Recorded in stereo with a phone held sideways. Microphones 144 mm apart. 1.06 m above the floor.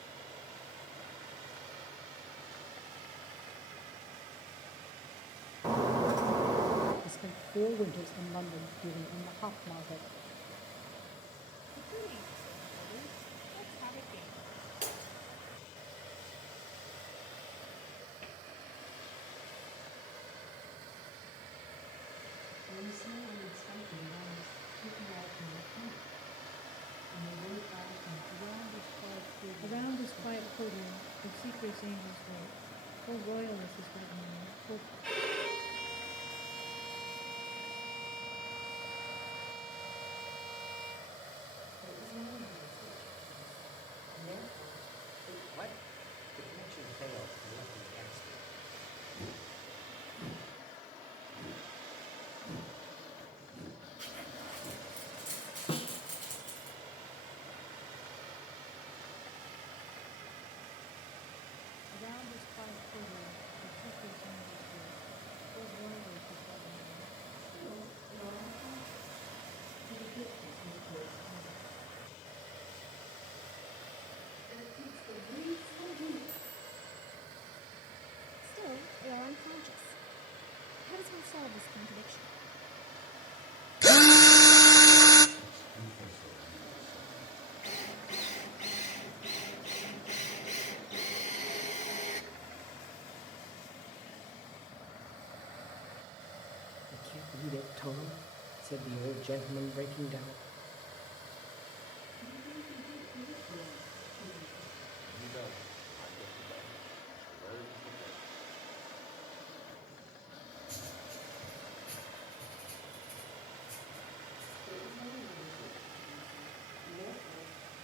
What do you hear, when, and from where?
5.6 s breaking glass: 25° right (ahead or behind), 2 m
7.0 s a woman speaking: 30° left (ahead or behind), 0.8 m
11.7 s a woman speaking: 55° left (ahead or behind), 1.2 m
14.8 s breaking glass: 60° right (ahead or behind), 3 m
18.2 s a cupboard door: 65° right (ahead or behind), 1.9 m
22.7 s a woman speaking: 25° right (ahead or behind), 3 m
28.3 s a woman speaking: 50° right (ahead or behind), 1.0 m
29.6 s a woman speaking: 75° left (ahead or behind), 0.9 m
35.0 s a violin: centre (ahead or behind), 3 m
41.8 s a woman speaking: 55° right (ahead or behind), 3.5 m
45.5 s a man speaking: centre (ahead or behind), 2 m
49.1 s a whoosh: 50° right (ahead or behind), 7.5 m
54.0 s a zipper: 55° right (ahead or behind), 6 m
55.7 s a snare drum: 40° left (ahead or behind), 0.6 m
61.9 s a woman speaking: 30° left (ahead or behind), 1.0 m
67.4 s a woman speaking: 45° right (ahead or behind), 8 m
69.8 s a woman speaking: 50° right (ahead or behind), 7 m
74.5 s a woman speaking: 85° right, 8 m
76.3 s a chime: 55° right (ahead or behind), 6.5 m
78.4 s a woman speaking: 60° right (ahead or behind), 0.6 m
83.8 s a drill: 25° left (ahead or behind), 0.5 m
85.4 s a man speaking: 40° right (ahead or behind), 5 m
87.6 s a drill: 50° left (ahead or behind), 1.3 m
96.9 s a man speaking: centre (ahead or behind), 1.5 m
102.2 s a woman speaking: 50° right (ahead or behind), 7.5 m
105.0 s a man speaking: 25° left (ahead or behind), 2 m
110.7 s writing: 60° right (ahead or behind), 5.5 m
114.7 s a woman speaking: 65° right (ahead or behind), 3 m